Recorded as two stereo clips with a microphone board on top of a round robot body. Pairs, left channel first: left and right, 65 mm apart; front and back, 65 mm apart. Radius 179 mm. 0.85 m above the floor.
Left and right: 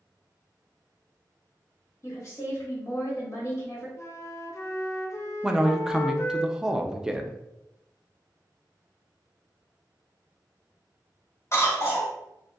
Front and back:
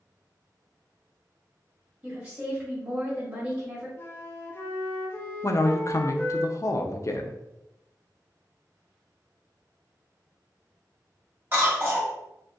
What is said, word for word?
You have saved me more than money can ever. When are you coming to the hall again?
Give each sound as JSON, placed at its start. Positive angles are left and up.
{"t": 2.0, "sound": "a woman speaking", "azimuth_deg": 115, "distance_m": 1.1}
{"t": 4.0, "sound": "a flute", "azimuth_deg": 50, "distance_m": 0.6}
{"t": 5.4, "sound": "a man speaking", "azimuth_deg": -10, "distance_m": 0.5}
{"t": 11.5, "sound": "a cough", "azimuth_deg": 130, "distance_m": 1.4}